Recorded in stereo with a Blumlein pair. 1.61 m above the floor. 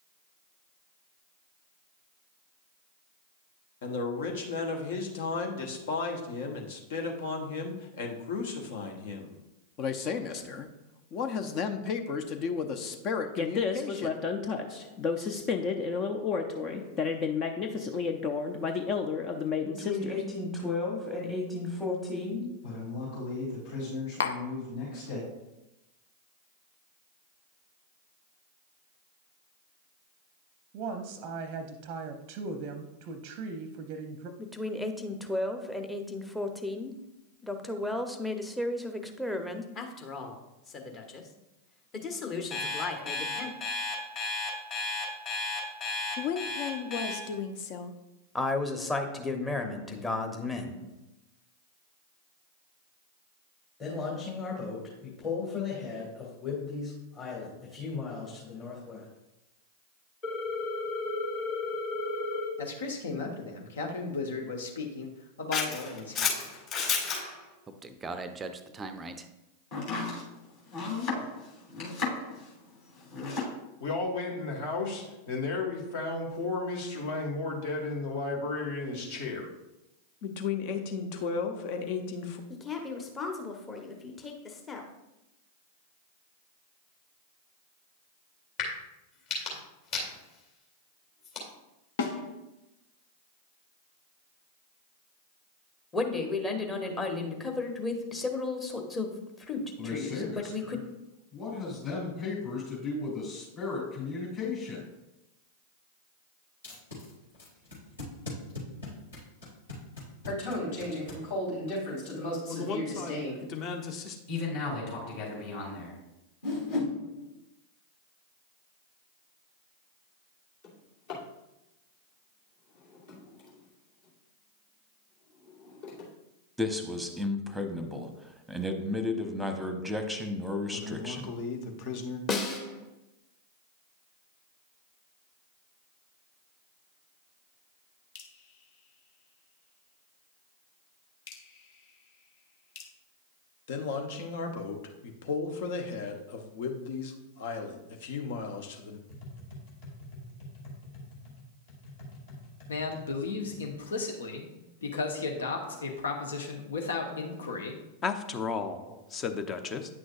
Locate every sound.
3.8 s a man speaking: 55° left, 1.1 m
9.8 s a man speaking: 35° left, 0.7 m
13.4 s a man speaking: 35° left, 0.6 m
19.6 s a woman speaking: 15° left, 1.3 m
22.6 s a man speaking: 65° left, 3.5 m
24.2 s tapping: 65° left, 0.6 m
30.7 s a woman speaking: 40° right, 0.7 m
34.4 s a woman speaking: 5° left, 0.8 m
39.8 s a man speaking: 30° left, 1.3 m
42.5 s an alarm clock: 35° left, 4 m
46.2 s a woman speaking: 45° left, 0.8 m
48.4 s a man speaking: 10° left, 1.0 m
53.8 s a man speaking: 30° left, 1.9 m
60.2 s a ringtone: 40° left, 2.5 m
62.6 s a man speaking: 65° left, 1.3 m
65.5 s scissors: 40° left, 4 m
67.7 s a man speaking: 20° right, 0.5 m
69.7 s chopping: 50° left, 3 m
73.8 s a man speaking: 55° left, 1.6 m
80.2 s a woman speaking: 50° left, 0.9 m
82.5 s a woman speaking: 20° left, 1.1 m
88.6 s a crack: 40° left, 2.5 m
92.0 s a snare drum: 60° left, 1.1 m
95.9 s a woman speaking: 20° left, 1.2 m
99.8 s a man speaking: 30° left, 3 m
106.6 s tape being pulled: 65° left, 4 m
110.3 s a man speaking: 55° left, 4 m
112.5 s a man speaking: 35° left, 1.1 m
114.3 s a man speaking: 50° left, 4 m
116.4 s a whoosh: 50° left, 3.5 m
120.6 s a drawer: 50° left, 2.5 m
126.6 s a man speaking: straight ahead, 1.0 m
130.7 s a man speaking: 50° left, 1.1 m
132.3 s a snare drum: 30° left, 1.5 m
138.2 s dripping: 50° left, 1.2 m
143.7 s a man speaking: 55° left, 1.0 m
149.1 s tapping: 55° left, 2 m
152.7 s a man speaking: 70° left, 1.0 m
158.0 s a man speaking: 25° left, 0.7 m